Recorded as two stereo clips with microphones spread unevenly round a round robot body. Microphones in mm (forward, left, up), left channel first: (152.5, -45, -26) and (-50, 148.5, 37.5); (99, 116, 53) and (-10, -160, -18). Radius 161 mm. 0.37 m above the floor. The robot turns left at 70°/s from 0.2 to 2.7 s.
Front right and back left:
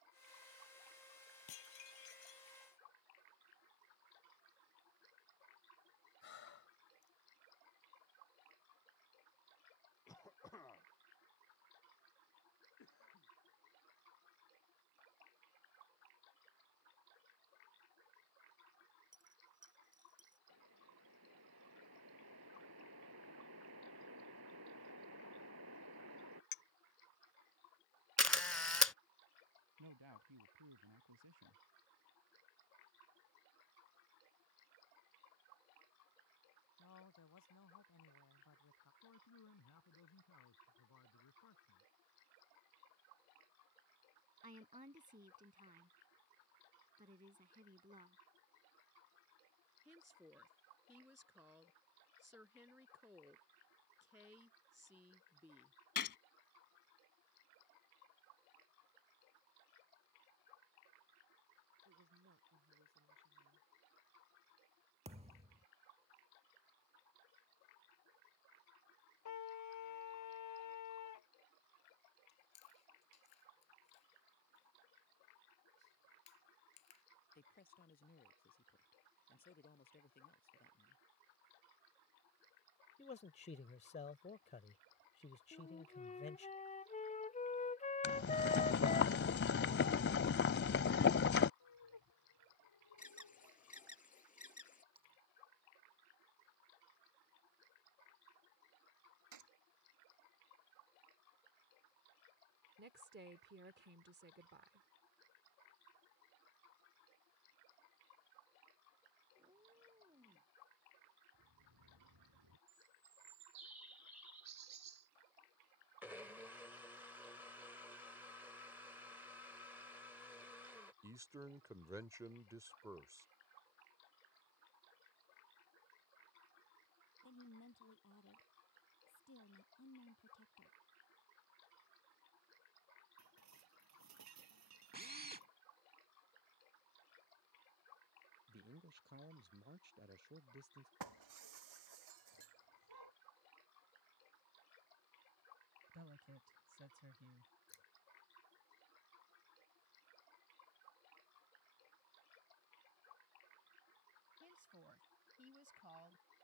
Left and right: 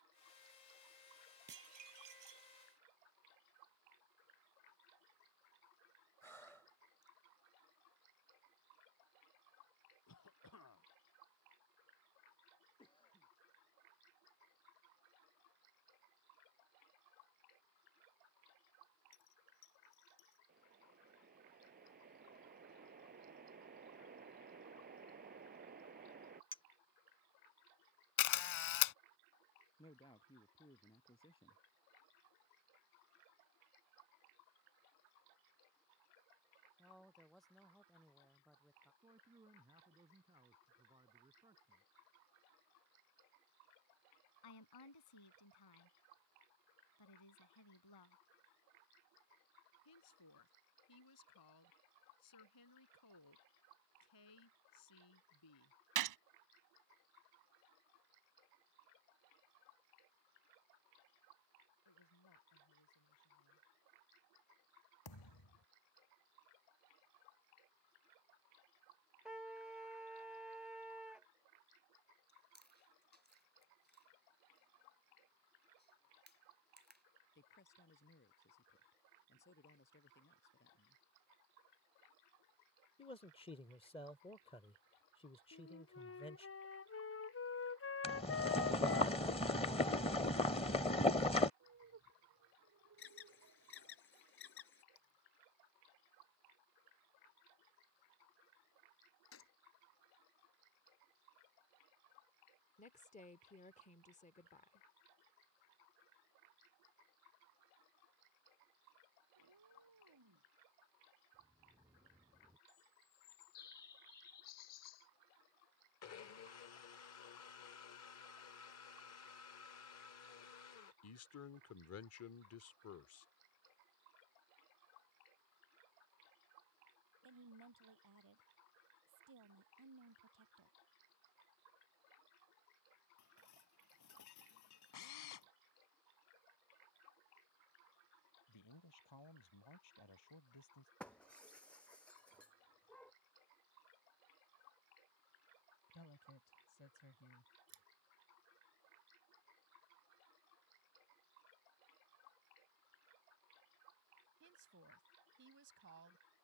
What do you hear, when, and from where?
1.5 s dishes clattering: 55° right; by 2.5 s 125° right
6.2 s breathing: 25° right
10.1 s a cough: 35° left
12.8 s a cough: 5° right
19.1 s a dropped coin: 75° left
20.5 s a whoosh: 175° right
26.5 s a clink: 15° right
28.2 s a camera shutter: 45° left
29.8 s a man speaking: 145° left
36.8 s a man speaking: 20° right
39.0 s a man speaking: 35° right
44.4 s a woman speaking: 70° left
49.9 s a woman speaking: 55° left
56.0 s a gunshot: 105° right
61.9 s a woman speaking: 95° left
65.0 s a thud: 70° left
69.2 s a trumpet: 25° right
72.3 s chewing: 20° right
77.3 s a woman speaking: 15° left
83.0 s a man speaking: 10° right
85.5 s a flute: 20° left
88.0 s boiling: 10° right
91.6 s laughter: 65° right
93.0 s an alarm: 20° left
94.9 s a splash: 65° left
99.3 s a gunshot: 120° left
102.8 s a woman speaking: 130° left
109.3 s a cat meowing: 145° right
111.3 s a sliding door: 170° left
112.7 s a bird: 105° left
116.0 s a blender: 40° left
121.0 s a man speaking: 45° left
127.2 s a woman speaking: 100° right
133.2 s dishes clattering: 110° left
134.9 s a drill: 75° left
138.5 s a man speaking: 85° left
141.0 s breaking glass: 155° left
145.9 s a woman speaking: 100° left
147.7 s scissors: 100° right
154.4 s a woman speaking: 150° right